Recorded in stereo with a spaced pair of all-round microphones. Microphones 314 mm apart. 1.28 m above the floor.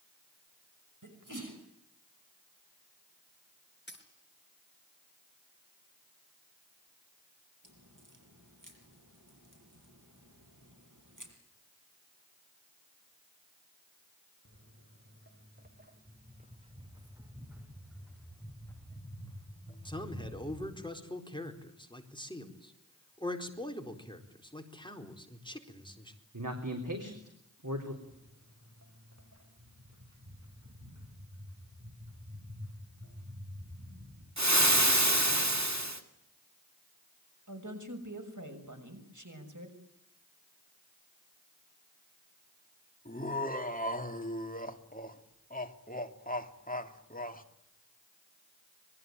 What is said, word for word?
Some had over-trustful characters, like the seals, or exploitable characters, like cows and chickens and... Do not be impatient, or it will... Oh, don't you be afraid, Bunny, she answered.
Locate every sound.
1.0 s a sneeze: 70° right (ahead or behind), 6 m
3.9 s a dropped coin: 30° left (ahead or behind), 4.5 m
7.6 s a crack: 70° right (ahead or behind), 5.5 m
14.4 s footsteps: 45° right (ahead or behind), 5 m; by 20.9 s 20° left (ahead or behind), 7.5 m
19.9 s a man speaking: 15° left (ahead or behind), 4 m
26.3 s a man speaking: 65° right (ahead or behind), 3.5 m
28.0 s footsteps: 50° right (ahead or behind), 4.5 m
34.4 s frying: 55° right (ahead or behind), 2.5 m
37.5 s a woman speaking: 65° right (ahead or behind), 6.5 m
43.0 s laughter: 25° left (ahead or behind), 2.5 m